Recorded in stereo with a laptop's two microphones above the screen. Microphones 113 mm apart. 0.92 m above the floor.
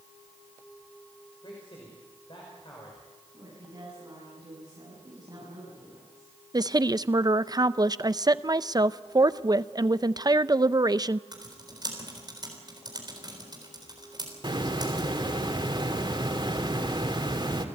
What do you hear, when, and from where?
1.4 s a man speaking: 45° left (ahead or behind), 4.5 m
3.3 s a woman speaking: 30° right (ahead or behind), 9.5 m
6.5 s a woman speaking: 35° right (ahead or behind), 0.6 m
11.3 s typing on a keyboard: 40° right (ahead or behind), 4 m
14.4 s a hiss: 45° right (ahead or behind), 3 m